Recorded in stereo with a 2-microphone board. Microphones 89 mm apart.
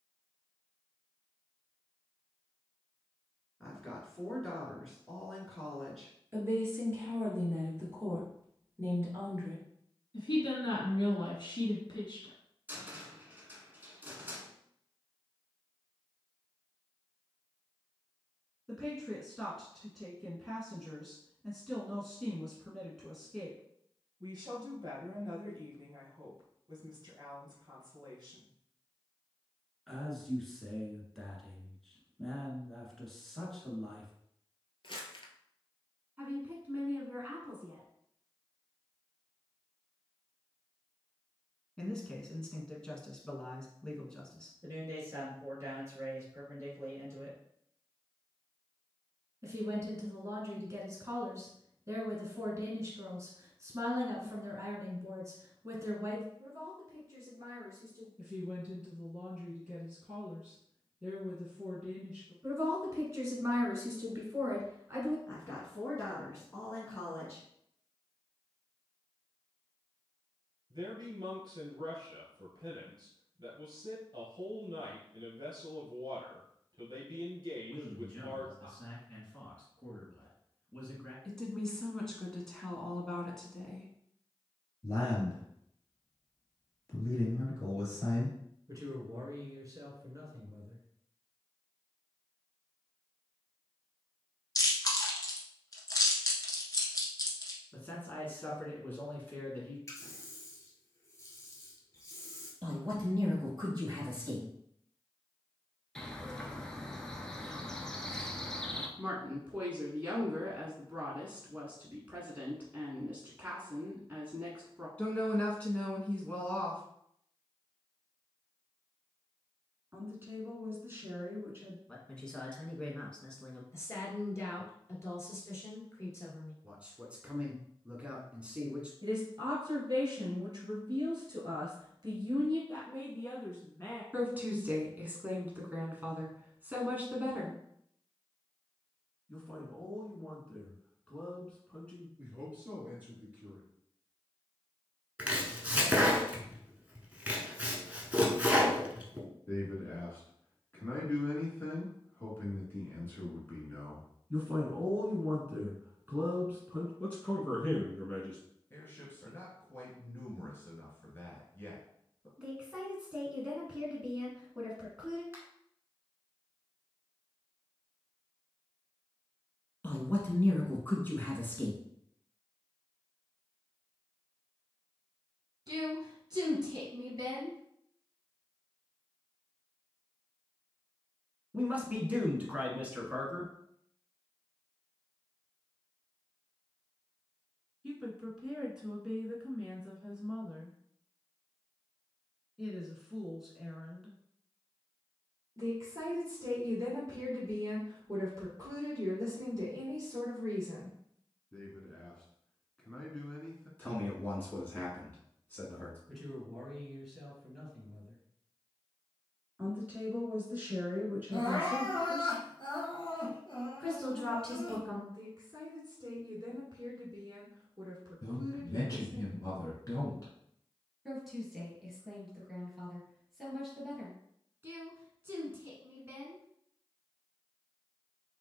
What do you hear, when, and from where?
3.6 s a woman speaking: centre (ahead or behind), 1.8 m
6.3 s a woman speaking: 30° right (ahead or behind), 2 m
10.1 s a woman speaking: 55° left (ahead or behind), 2 m
12.7 s a cupboard door: 20° right (ahead or behind), 1.1 m
18.7 s a woman speaking: centre (ahead or behind), 1.3 m
24.2 s a woman speaking: 45° right (ahead or behind), 2.5 m
29.9 s a man speaking: centre (ahead or behind), 1.4 m
34.8 s crumpling: 65° left (ahead or behind), 0.9 m
36.2 s a woman speaking: 20° right (ahead or behind), 1.4 m
41.8 s a man speaking: 10° left (ahead or behind), 1.1 m
44.6 s a man speaking: 30° right (ahead or behind), 2.5 m
49.4 s a woman speaking: 35° right (ahead or behind), 1.5 m
56.4 s a woman speaking: 35° right (ahead or behind), 2 m
58.2 s a woman speaking: 5° right (ahead or behind), 2.5 m
62.4 s a woman speaking: 30° right (ahead or behind), 1.3 m
65.3 s a woman speaking: 25° left (ahead or behind), 1.5 m
70.7 s a man speaking: 45° right (ahead or behind), 2 m
77.7 s a man speaking: 15° left (ahead or behind), 1.4 m
81.2 s a woman speaking: 5° left (ahead or behind), 1.0 m
84.8 s a man speaking: 35° left (ahead or behind), 2 m
88.7 s a man speaking: 40° right (ahead or behind), 1.6 m
94.5 s chewing: 40° left (ahead or behind), 1.1 m
97.7 s a man speaking: 20° left (ahead or behind), 1.5 m
99.9 s a running tap: 30° left (ahead or behind), 1.5 m
102.6 s a man speaking: 40° right (ahead or behind), 2.5 m
106.0 s a bird: 5° left (ahead or behind), 0.7 m
109.0 s a woman speaking: 20° right (ahead or behind), 1.0 m
115.0 s a woman speaking: 15° left (ahead or behind), 1.2 m
119.9 s a woman speaking: 25° right (ahead or behind), 1.2 m
121.9 s a man speaking: 10° left (ahead or behind), 1.1 m
123.7 s a woman speaking: 30° left (ahead or behind), 2 m
126.6 s a man speaking: 15° right (ahead or behind), 1.1 m
129.0 s a woman speaking: 45° right (ahead or behind), 1.9 m
132.7 s a woman speaking: 30° left (ahead or behind), 1.1 m
134.1 s a woman speaking: 20° right (ahead or behind), 1.1 m
139.3 s a man speaking: 10° left (ahead or behind), 1.5 m
142.2 s a man speaking: 15° right (ahead or behind), 2.5 m
145.2 s chopping: 15° right (ahead or behind), 0.9 m
149.5 s a man speaking: 20° left (ahead or behind), 2.0 m
154.3 s a man speaking: 20° right (ahead or behind), 1.8 m
157.0 s a man speaking: 15° left (ahead or behind), 1.1 m
158.7 s a man speaking: 20° left (ahead or behind), 1.8 m
162.4 s a woman speaking: 10° right (ahead or behind), 1.3 m
165.3 s a finger snap: 25° right (ahead or behind), 1.4 m
169.8 s a man speaking: 20° left (ahead or behind), 1.1 m
175.7 s a woman speaking: 45° right (ahead or behind), 2.5 m
181.5 s a man speaking: 15° right (ahead or behind), 1.1 m
187.8 s a woman speaking: 10° right (ahead or behind), 1.5 m
192.6 s a woman speaking: 5° right (ahead or behind), 1.5 m
195.6 s a woman speaking: 35° right (ahead or behind), 2 m
201.5 s a man speaking: 10° left (ahead or behind), 1.1 m
203.8 s a man speaking: 20° left (ahead or behind), 1.7 m
206.1 s a man speaking: 5° right (ahead or behind), 2.5 m
209.6 s a woman speaking: 20° right (ahead or behind), 1.8 m
211.3 s crying: 55° left (ahead or behind), 1.9 m
213.8 s a woman speaking: 10° left (ahead or behind), 1.9 m
215.1 s a woman speaking: 35° right (ahead or behind), 1.4 m
218.2 s a man speaking: 35° left (ahead or behind), 2 m
221.1 s a woman speaking: 5° right (ahead or behind), 2.5 m
224.6 s a woman speaking: 25° right (ahead or behind), 1.5 m